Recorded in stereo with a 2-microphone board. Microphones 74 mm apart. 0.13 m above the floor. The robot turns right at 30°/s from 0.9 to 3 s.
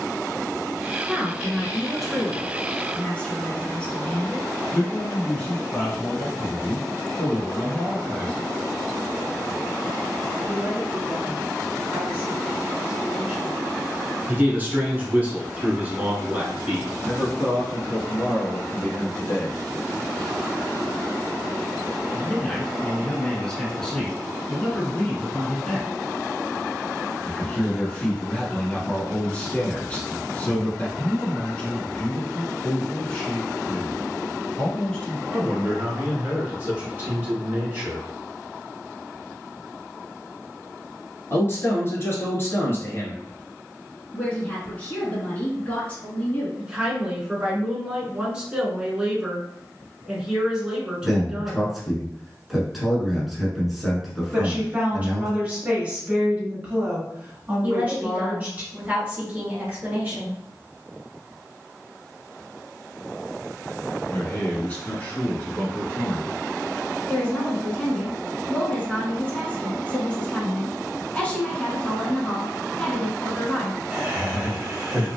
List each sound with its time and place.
1.1 s a woman speaking: 5° right (ahead or behind), 1.1 m; by 4.5 s 15° left (ahead or behind), 1.1 m
4.7 s a man speaking: 20° left (ahead or behind), 1.1 m
10.5 s a woman speaking: 30° right (ahead or behind), 1.2 m
14.3 s a man speaking: 25° right (ahead or behind), 1.2 m
17.0 s a man speaking: 40° left (ahead or behind), 1.4 m
22.1 s a man speaking: 10° left (ahead or behind), 1.6 m
27.2 s a man speaking: 20° left (ahead or behind), 1.3 m
31.0 s a man speaking: 15° left (ahead or behind), 1.3 m
35.3 s a man speaking: 25° right (ahead or behind), 2.0 m
41.3 s a man speaking: 35° left (ahead or behind), 1.6 m
44.1 s a woman speaking: 20° left (ahead or behind), 1.8 m
46.6 s a woman speaking: 15° right (ahead or behind), 1.4 m
51.0 s a man speaking: centre (ahead or behind), 1.4 m
54.3 s a woman speaking: 20° right (ahead or behind), 1.8 m
57.6 s a woman speaking: 25° right (ahead or behind), 1.9 m
64.1 s a man speaking: 25° left (ahead or behind), 1.6 m
67.1 s a woman speaking: 15° left (ahead or behind), 1.0 m
73.9 s laughter: 25° right (ahead or behind), 1.6 m